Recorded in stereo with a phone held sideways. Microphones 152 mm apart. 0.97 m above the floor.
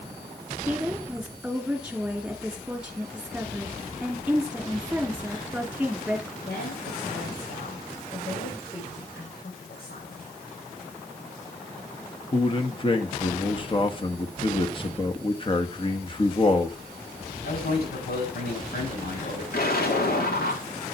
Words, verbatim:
Peter was overjoyed at this fortunate discovery, and instantly set himself to both being red. Then the silence fell, a very frequent and comfortable silence. Food and drink were most often the pivots about which our dreams revolve. I was going to propose bringing a friend of mine over.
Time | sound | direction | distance
0.7 | a woman speaking | 5° right (ahead or behind) | 2.5 m
6.4 | a woman speaking | 85° left | 5 m
12.3 | a man speaking | 35° left (ahead or behind) | 1.4 m
17.4 | a man speaking | 85° left | 7.5 m
19.5 | an explosion | 75° left (ahead or behind) | 2.5 m